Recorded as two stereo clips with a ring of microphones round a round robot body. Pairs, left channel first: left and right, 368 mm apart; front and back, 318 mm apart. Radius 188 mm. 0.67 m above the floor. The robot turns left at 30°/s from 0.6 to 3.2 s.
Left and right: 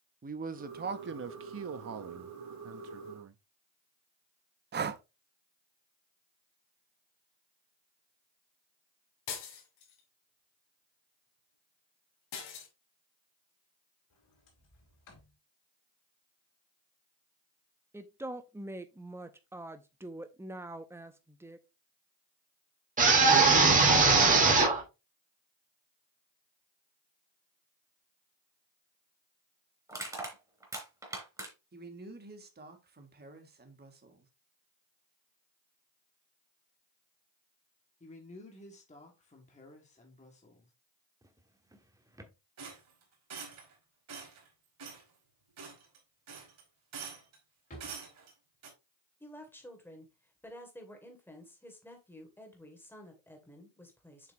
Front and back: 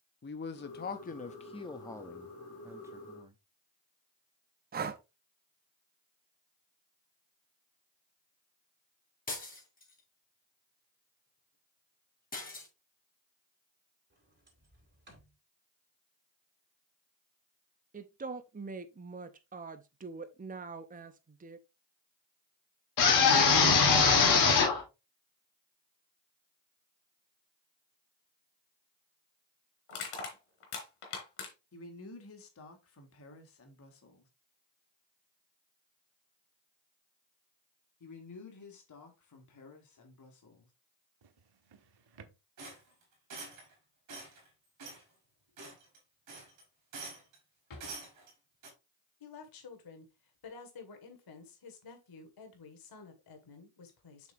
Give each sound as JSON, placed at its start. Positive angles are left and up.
{"t": 0.2, "sound": "a man speaking", "azimuth_deg": -35, "distance_m": 0.6}
{"t": 4.7, "sound": "breathing", "azimuth_deg": -135, "distance_m": 0.5}
{"t": 9.3, "sound": "breaking glass", "azimuth_deg": 65, "distance_m": 3.0}
{"t": 14.1, "sound": "a sliding door", "azimuth_deg": 125, "distance_m": 4.0}
{"t": 17.9, "sound": "a woman speaking", "azimuth_deg": -165, "distance_m": 0.6}
{"t": 23.0, "sound": "a scream", "azimuth_deg": -20, "distance_m": 2.5}
{"t": 29.9, "sound": "crushing", "azimuth_deg": -10, "distance_m": 3.0}
{"t": 31.7, "sound": "a man speaking", "azimuth_deg": -35, "distance_m": 1.6}
{"t": 38.0, "sound": "a man speaking", "azimuth_deg": 20, "distance_m": 1.7}
{"t": 41.2, "sound": "a drawer", "azimuth_deg": -170, "distance_m": 1.0}
{"t": 42.6, "sound": "a rattle", "azimuth_deg": -140, "distance_m": 3.0}
{"t": 47.7, "sound": "a drawer", "azimuth_deg": 20, "distance_m": 3.0}
{"t": 49.2, "sound": "a woman speaking", "azimuth_deg": 5, "distance_m": 2.0}